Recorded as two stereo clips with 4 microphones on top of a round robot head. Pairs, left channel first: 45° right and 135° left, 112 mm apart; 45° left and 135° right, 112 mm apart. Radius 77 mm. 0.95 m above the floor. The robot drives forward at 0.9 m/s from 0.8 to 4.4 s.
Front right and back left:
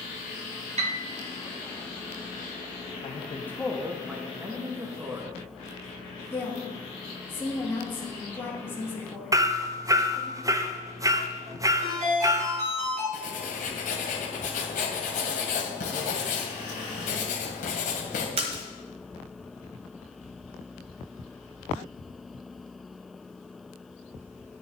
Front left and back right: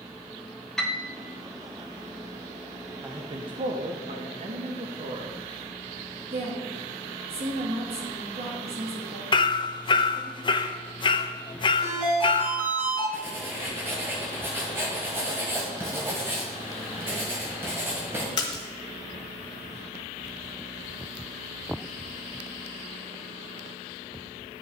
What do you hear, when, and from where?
0.8 s a piano: 130° left, 1.8 m; by 1.1 s 135° left, 1.9 m
3.0 s a man speaking: 70° right, 0.7 m; by 5.3 s 155° right, 1.3 m
6.3 s a woman speaking: 115° right, 2 m
9.3 s hammering: 80° left, 0.7 m
11.8 s a ringtone: 170° left, 4.5 m
13.1 s writing: 65° right, 1.8 m
18.4 s a splash: 100° left, 1.3 m